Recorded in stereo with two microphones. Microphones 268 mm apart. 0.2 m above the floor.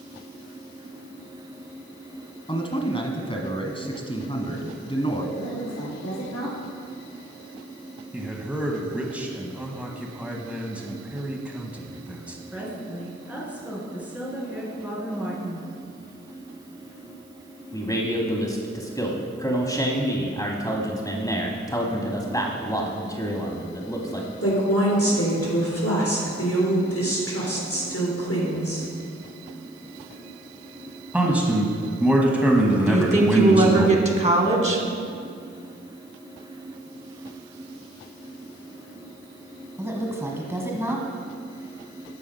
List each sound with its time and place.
2.5 s a man speaking: 20° left (ahead or behind), 1.3 m
5.3 s a woman speaking: 65° left (ahead or behind), 3 m
8.1 s a man speaking: 5° right (ahead or behind), 1.0 m
12.5 s a woman speaking: 5° right (ahead or behind), 2.5 m
17.7 s a man speaking: 15° left (ahead or behind), 1.0 m
24.4 s a woman speaking: 60° left (ahead or behind), 3.5 m
31.1 s a man speaking: 5° right (ahead or behind), 1.1 m
32.9 s a woman speaking: 25° right (ahead or behind), 1.2 m
39.8 s a woman speaking: 10° right (ahead or behind), 1.3 m